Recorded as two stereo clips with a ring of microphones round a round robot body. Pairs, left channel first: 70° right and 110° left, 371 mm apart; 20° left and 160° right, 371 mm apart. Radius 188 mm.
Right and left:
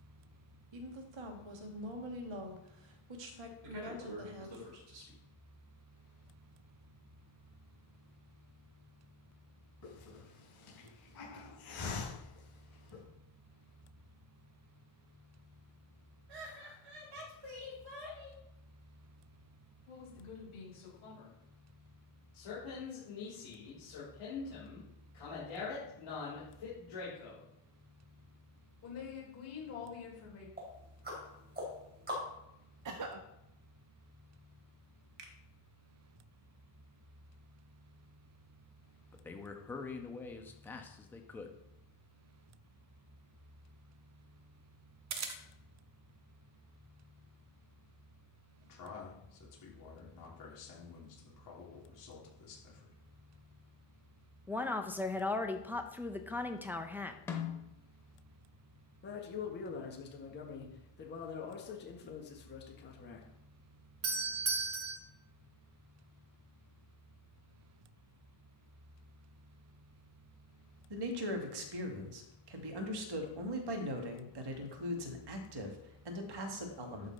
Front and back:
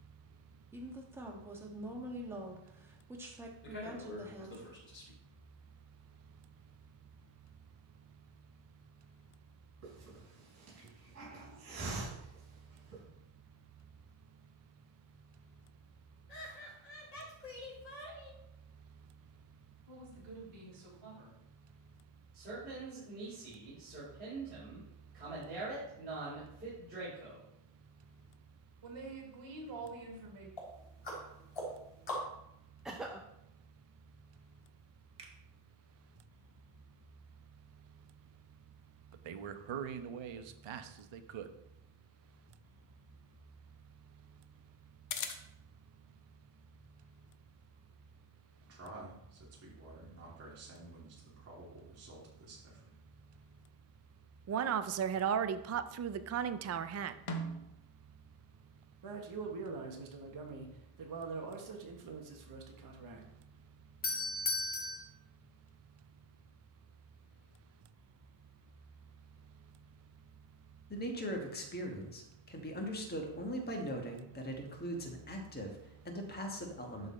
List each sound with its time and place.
0.7 s a woman speaking: 120° left, 1.3 m
3.6 s a man speaking: 85° left, 3 m
9.8 s a hiss: 100° right, 4 m
16.3 s laughter: 80° left, 3.5 m
19.9 s a woman speaking: 115° right, 5 m
22.3 s a man speaking: 90° right, 4 m
28.8 s a woman speaking: 120° right, 3 m
30.6 s ticking: 45° left, 4 m
32.9 s a cough: 115° left, 0.6 m
35.2 s a finger snap: 130° left, 1.1 m
39.1 s a man speaking: 150° right, 0.9 m
45.1 s a camera shutter: 65° left, 0.7 m
48.6 s a man speaking: 105° right, 3 m
54.5 s a woman speaking: 165° right, 0.5 m
57.3 s a snare drum: 15° left, 0.9 m
59.0 s a man speaking: 125° right, 1.6 m
64.0 s a doorbell: 80° left, 1.1 m
70.9 s a man speaking: 90° left, 1.3 m